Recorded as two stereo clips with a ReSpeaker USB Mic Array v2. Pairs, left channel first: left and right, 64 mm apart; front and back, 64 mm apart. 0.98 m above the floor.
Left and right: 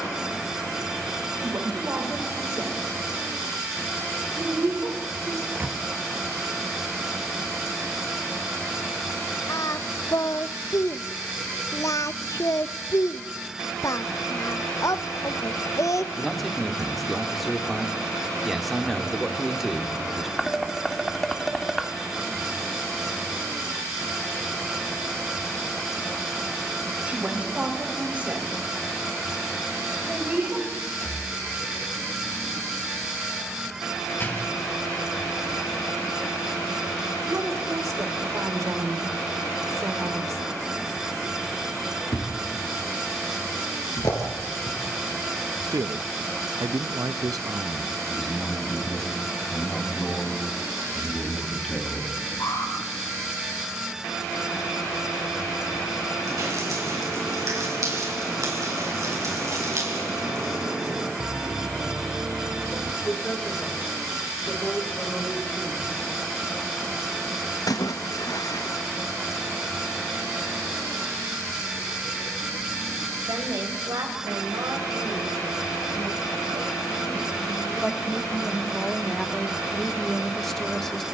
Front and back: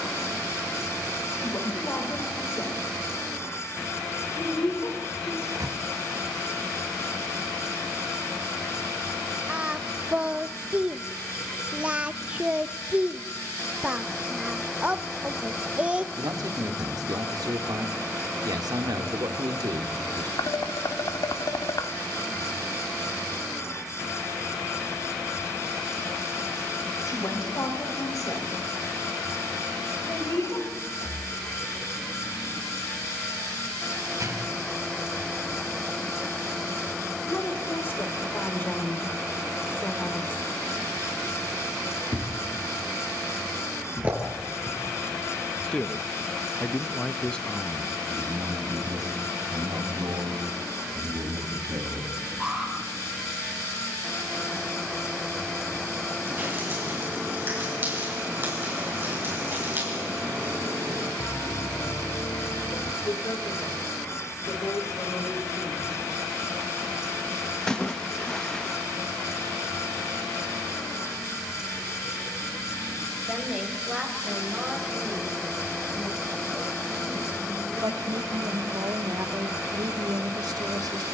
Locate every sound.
1.4 s a woman speaking: 45° right, 4.5 m
5.5 s a microwave: 155° right, 1.1 m
9.5 s singing: 110° left, 0.7 m
16.2 s a man speaking: straight behind, 2.5 m
20.4 s dishes clattering: 5° left, 1.2 m
27.1 s a woman speaking: 25° right, 5.5 m
31.0 s a rattle: 145° left, 3 m
37.3 s a woman speaking: 55° right, 3 m
42.1 s a thud: 110° left, 6 m
45.6 s a man speaking: 75° right, 0.7 m
48.1 s a man speaking: 175° left, 8 m
52.4 s an alarm: 100° left, 7 m
56.3 s dripping: 125° right, 6 m
61.2 s a piano: 40° right, 2.5 m
63.0 s a woman speaking: 20° left, 4 m
67.7 s a splash: 80° left, 0.8 m
73.2 s a woman speaking: 100° right, 4 m
77.8 s a woman speaking: 175° left, 1.6 m